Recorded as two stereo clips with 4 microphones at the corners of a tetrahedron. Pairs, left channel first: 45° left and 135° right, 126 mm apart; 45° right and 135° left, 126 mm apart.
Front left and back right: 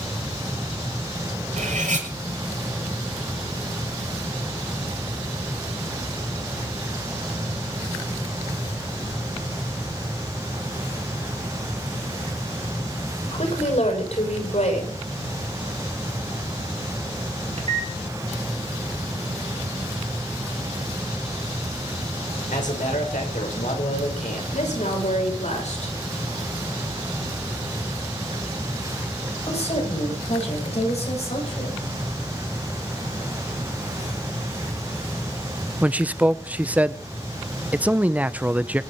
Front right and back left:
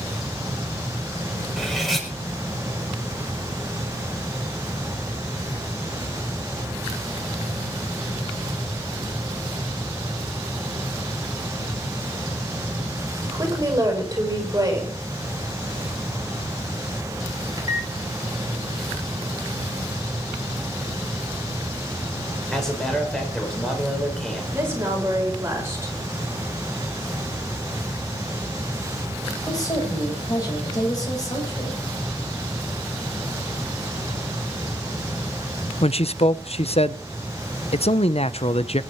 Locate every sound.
1.6 s cutlery clinking: 135° right, 4.5 m
13.2 s a woman speaking: 70° left, 6.5 m
17.6 s a microwave: 165° right, 2 m
22.5 s a man speaking: 40° left, 6 m
24.5 s a woman speaking: 65° left, 7 m
29.5 s a woman speaking: 15° left, 7.5 m
35.8 s a man speaking: 60° right, 0.7 m